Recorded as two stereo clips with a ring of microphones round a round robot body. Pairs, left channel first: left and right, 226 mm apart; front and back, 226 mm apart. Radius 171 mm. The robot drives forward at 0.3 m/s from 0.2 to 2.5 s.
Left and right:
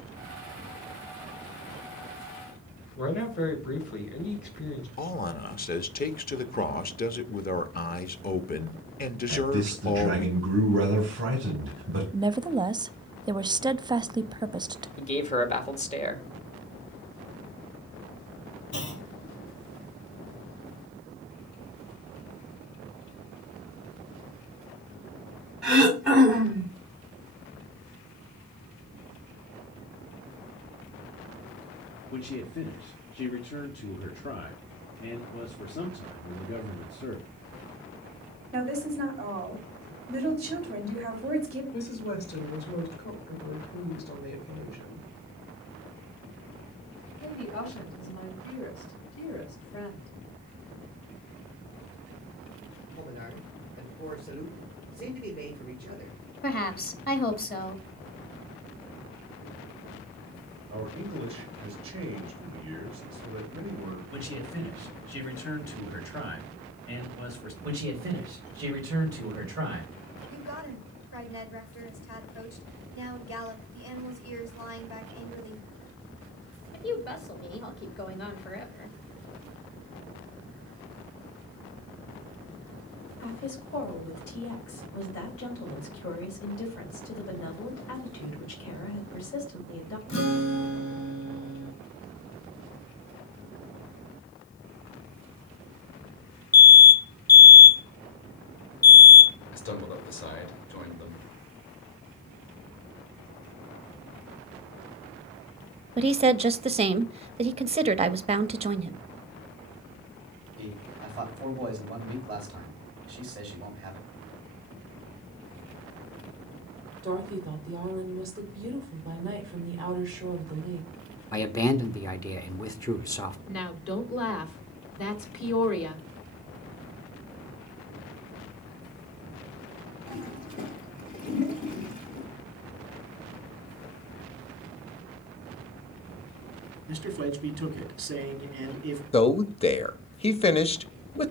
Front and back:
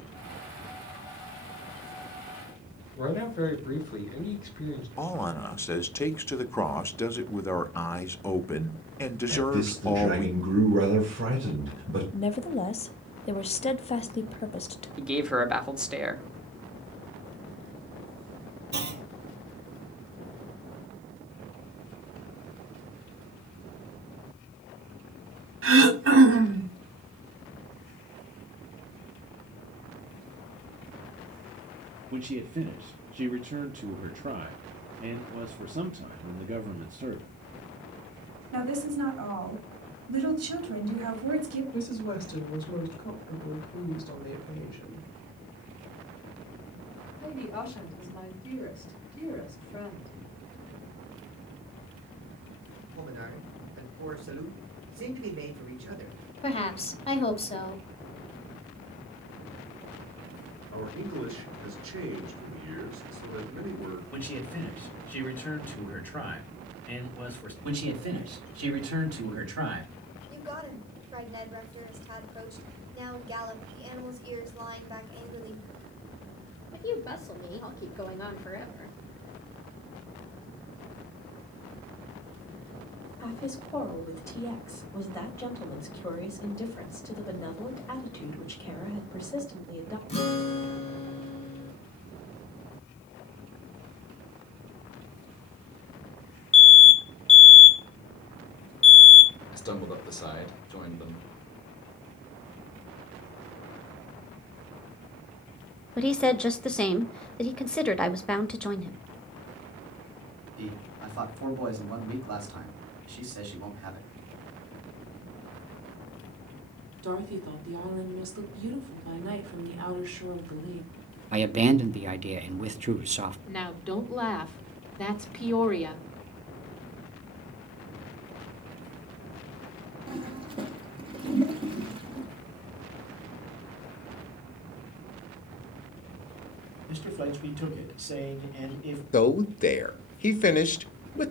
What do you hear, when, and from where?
3.0 s a man speaking: 55° left, 4 m
5.0 s a man speaking: 75° left, 0.8 m
9.3 s a man speaking: 145° right, 2.5 m
12.1 s a woman speaking: 35° right, 0.6 m
15.0 s a man speaking: 100° left, 1.2 m
18.7 s a clunk: 135° left, 1.2 m
25.6 s throat clearing: straight behind, 2 m
32.1 s a man speaking: 125° left, 0.9 m
38.5 s a woman speaking: 160° right, 3 m
41.7 s a woman speaking: 50° left, 4.5 m
47.2 s a woman speaking: 75° left, 4.5 m
53.0 s a man speaking: 160° left, 2 m
56.4 s a woman speaking: 60° left, 1.6 m
60.7 s a man speaking: 160° right, 2.5 m
64.1 s a man speaking: 80° left, 4.5 m
67.6 s a man speaking: 170° right, 3 m
70.3 s a woman speaking: 110° left, 3 m
76.7 s a woman speaking: 75° left, 1.6 m
83.2 s a woman speaking: 80° left, 3 m
90.1 s a guitar: 65° left, 4 m
96.5 s an alarm: 55° left, 2 m
99.5 s a man speaking: 70° left, 2.5 m
106.0 s a woman speaking: 80° right, 0.6 m
110.6 s a man speaking: 165° right, 3 m
117.0 s a woman speaking: 165° right, 2 m
121.3 s a man speaking: 155° left, 0.7 m
123.5 s a woman speaking: 85° left, 2.0 m
130.1 s a toilet flushing: 125° left, 1.6 m
136.9 s a man speaking: 120° right, 1.3 m
139.1 s a man speaking: 35° left, 0.7 m